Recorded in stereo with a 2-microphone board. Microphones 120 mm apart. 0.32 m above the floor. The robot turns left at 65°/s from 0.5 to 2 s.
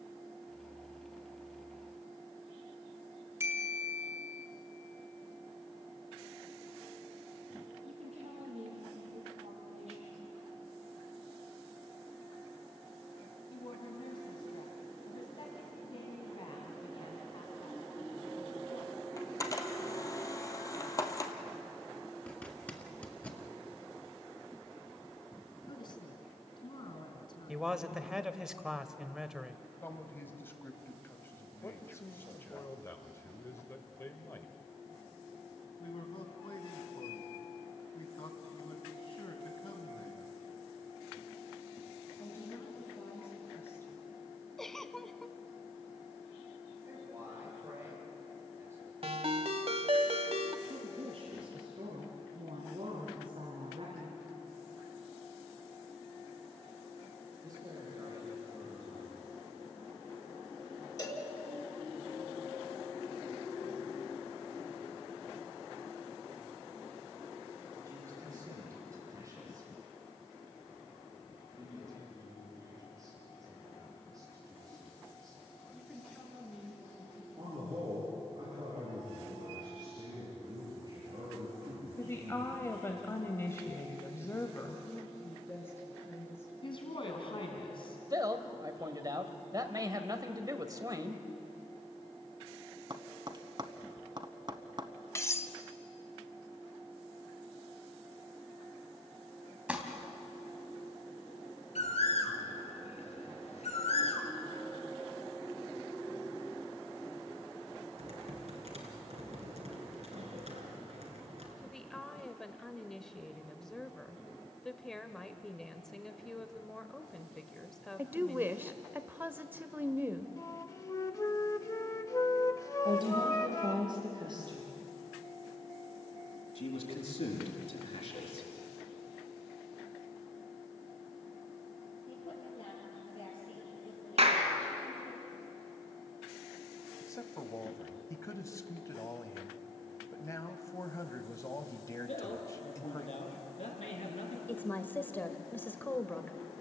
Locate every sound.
3.4 s a bell: 25° right (ahead or behind), 2 m
7.8 s a woman speaking: 75° right (ahead or behind), 9 m
13.5 s a woman speaking: 45° left (ahead or behind), 2 m
19.2 s a camera shutter: 30° left (ahead or behind), 1.5 m
22.3 s a zipper: 15° left (ahead or behind), 1.9 m
25.7 s a woman speaking: 45° left (ahead or behind), 4 m
27.5 s a man speaking: 5° right (ahead or behind), 1.1 m
29.8 s a man speaking: 20° left (ahead or behind), 1.9 m
31.6 s a man speaking: 25° left (ahead or behind), 1.6 m
35.8 s a man speaking: 50° left (ahead or behind), 2.5 m
42.2 s a woman speaking: 20° left (ahead or behind), 5 m
44.6 s a giggle: 5° left (ahead or behind), 0.5 m
46.9 s a man speaking: 20° right (ahead or behind), 7.5 m
49.0 s a ringtone: 60° right (ahead or behind), 0.9 m
50.6 s a woman speaking: 60° right (ahead or behind), 3.5 m
57.4 s a man speaking: 30° right (ahead or behind), 7 m
61.0 s a cowbell: 35° left (ahead or behind), 2.5 m
67.8 s a man speaking: 25° right (ahead or behind), 9 m
71.6 s a man speaking: 30° right (ahead or behind), 8.5 m
75.7 s a woman speaking: 5° left (ahead or behind), 5.5 m
77.4 s a man speaking: 40° right (ahead or behind), 7.5 m
82.0 s a woman speaking: 25° left (ahead or behind), 1.4 m
84.9 s a woman speaking: 20° left (ahead or behind), 5 m
86.6 s a woman speaking: 50° left (ahead or behind), 3.5 m
88.1 s a man speaking: 35° right (ahead or behind), 1.6 m
92.9 s tapping: 45° right (ahead or behind), 1.3 m
95.2 s cutlery clinking: 25° left (ahead or behind), 1.2 m
99.7 s crumpling: 10° right (ahead or behind), 2.5 m
101.8 s a bird: 70° left (ahead or behind), 1.8 m
107.9 s typing on a keyboard: 75° right (ahead or behind), 3 m
111.6 s a woman speaking: 5° left (ahead or behind), 0.9 m
118.0 s a woman speaking: 20° right (ahead or behind), 0.9 m
120.4 s a flute: 30° left (ahead or behind), 0.8 m
122.8 s a woman speaking: 40° right (ahead or behind), 5.5 m
126.5 s a man speaking: 65° left (ahead or behind), 5 m
132.1 s a woman speaking: 50° left (ahead or behind), 7 m
134.2 s a clap: 70° right (ahead or behind), 3 m
137.0 s a man speaking: 30° left (ahead or behind), 1.4 m
142.1 s a man speaking: 75° left (ahead or behind), 4 m
144.5 s a woman speaking: 15° left (ahead or behind), 1.2 m